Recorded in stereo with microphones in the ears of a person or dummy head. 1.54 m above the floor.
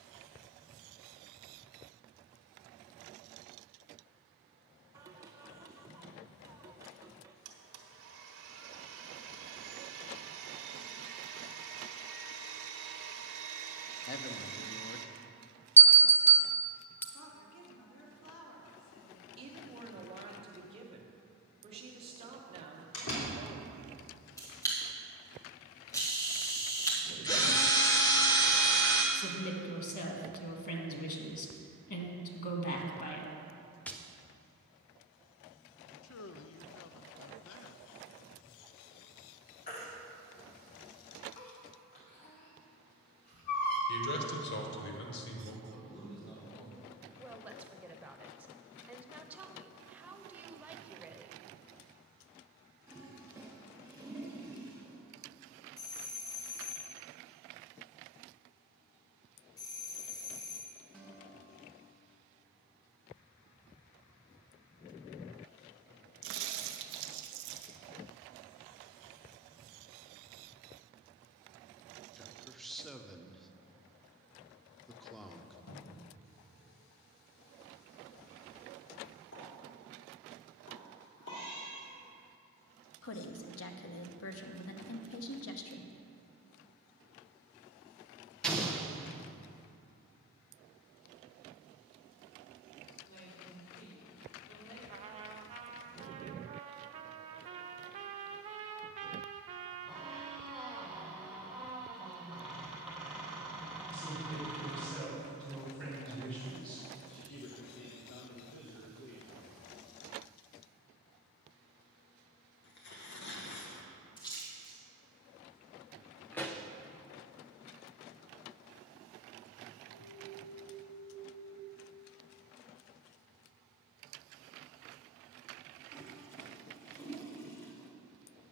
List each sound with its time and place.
4.9 s singing: 20° right (ahead or behind), 0.9 m
7.5 s a blender: 65° right (ahead or behind), 1.2 m
14.1 s a man speaking: 50° left (ahead or behind), 0.7 m
15.8 s a bell: 15° left (ahead or behind), 0.6 m
17.1 s a woman speaking: 80° left, 2.5 m
19.4 s a woman speaking: 35° right (ahead or behind), 1.0 m
22.9 s a door slam: 80° left, 3.5 m
24.4 s a camera shutter: 15° left (ahead or behind), 1.3 m
27.2 s a drill: 20° left (ahead or behind), 0.9 m
29.1 s a woman speaking: 50° left (ahead or behind), 1.8 m
33.9 s tapping: 10° left (ahead or behind), 0.5 m
36.0 s a man speaking: 75° left (ahead or behind), 0.5 m
39.7 s a baby crying: 40° left (ahead or behind), 1.5 m
43.9 s a man speaking: 65° left (ahead or behind), 1.6 m
45.7 s a man speaking: 25° left (ahead or behind), 3.5 m
47.2 s a woman speaking: 10° right (ahead or behind), 0.8 m
52.9 s a toilet flushing: 15° right (ahead or behind), 3 m
55.8 s a doorbell: 20° left (ahead or behind), 0.8 m
60.9 s a guitar: 5° left (ahead or behind), 1.1 m
66.2 s a crack: 65° right (ahead or behind), 0.7 m
72.2 s a man speaking: centre (ahead or behind), 0.6 m
75.7 s a cupboard door: 85° left, 1.0 m
79.3 s a pop: 75° left (ahead or behind), 3 m
81.2 s a cat meowing: 55° left (ahead or behind), 3.5 m
83.0 s a woman speaking: 70° left (ahead or behind), 1.0 m
88.4 s an explosion: centre (ahead or behind), 1.0 m
93.1 s a woman speaking: 50° left (ahead or behind), 4 m
94.9 s a trumpet: 35° right (ahead or behind), 0.7 m
99.9 s a squeak: 5° right (ahead or behind), 3 m
103.9 s a woman speaking: 5° left (ahead or behind), 4 m
107.0 s a man speaking: 65° left (ahead or behind), 1.2 m
112.6 s tearing paper: 60° left (ahead or behind), 1.1 m
114.2 s a splash: 20° left (ahead or behind), 1.3 m
116.3 s a pop: 10° left (ahead or behind), 0.6 m
119.9 s an alarm: 70° left (ahead or behind), 2.5 m
125.9 s a toilet flushing: 15° left (ahead or behind), 1.4 m